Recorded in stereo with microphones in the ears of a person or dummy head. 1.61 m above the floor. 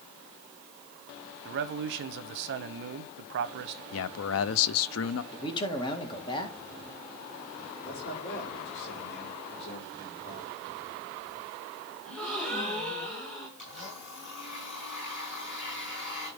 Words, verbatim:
The revolutions of the sun and moon, the properest... The apparatus is strewn up. Did we turn around and go back? That's not bad. Just sitting there.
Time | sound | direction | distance
1.4 | a man speaking | 55° right (ahead or behind) | 0.6 m
3.9 | a man speaking | 80° left | 0.6 m
5.3 | a man speaking | 25° left (ahead or behind) | 1.8 m
7.8 | a man speaking | 75° left (ahead or behind) | 4.5 m
12.1 | a gasp | 10° left (ahead or behind) | 1.0 m
13.6 | a blender | 45° left (ahead or behind) | 5.5 m